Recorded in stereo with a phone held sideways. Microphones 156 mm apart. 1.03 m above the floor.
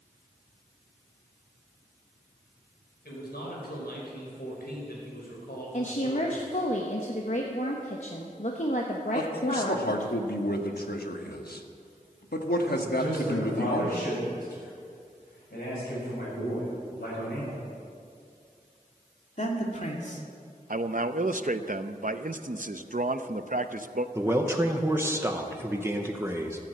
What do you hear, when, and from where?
3.0 s a man speaking: 85° left, 4.5 m
5.7 s a woman speaking: 50° left (ahead or behind), 1.1 m
9.2 s a man speaking: 85° left, 1.4 m
13.0 s a man speaking: 75° left (ahead or behind), 6.5 m
19.4 s a man speaking: 50° left (ahead or behind), 2 m
20.7 s a man speaking: 60° right (ahead or behind), 0.6 m
24.1 s a man speaking: 15° right (ahead or behind), 1.0 m